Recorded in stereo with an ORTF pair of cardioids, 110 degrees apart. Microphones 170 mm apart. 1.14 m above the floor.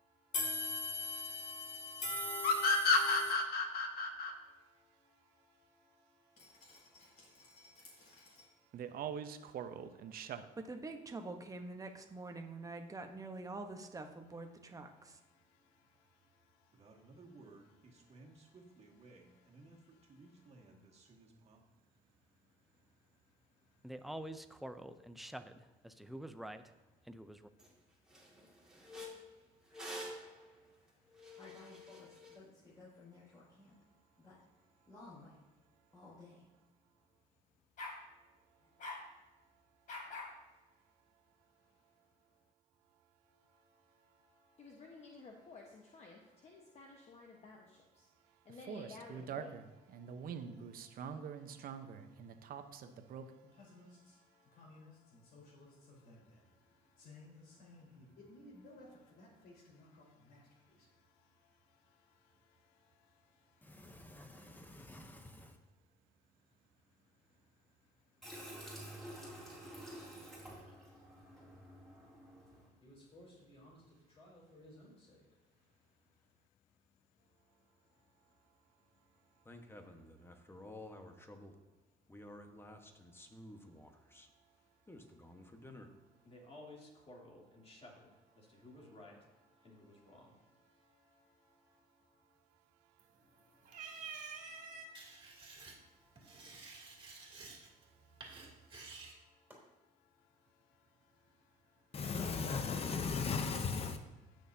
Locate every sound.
0.3 s a bell: 45° left, 2.5 m
2.4 s a scream: 65° left, 1.8 m
6.4 s dripping: 45° left, 4.5 m
8.7 s a man speaking: 60° right, 0.8 m
10.6 s a woman speaking: 20° right, 1.1 m
16.7 s a man speaking: 40° right, 2 m
23.8 s a man speaking: straight ahead, 0.6 m
27.6 s a squeak: 5° right, 2.5 m
31.4 s a woman speaking: 25° left, 5.5 m
37.8 s a dog barking: 50° left, 3 m
44.6 s a woman speaking: 40° left, 1.3 m
48.5 s a man speaking: 60° right, 1.0 m
53.4 s a man speaking: 60° left, 4 m
58.2 s a man speaking: 65° left, 4 m
63.6 s a sliding door: 10° left, 0.9 m
68.2 s a running tap: straight ahead, 4 m
72.8 s a man speaking: 35° left, 5 m
79.5 s a man speaking: 15° left, 1.3 m
86.2 s a man speaking: 35° left, 3 m
93.0 s a cat meowing: 50° right, 2.5 m
95.0 s writing: 30° right, 2.5 m
99.5 s chopping: 10° right, 3.5 m
101.9 s a sliding door: 35° left, 0.8 m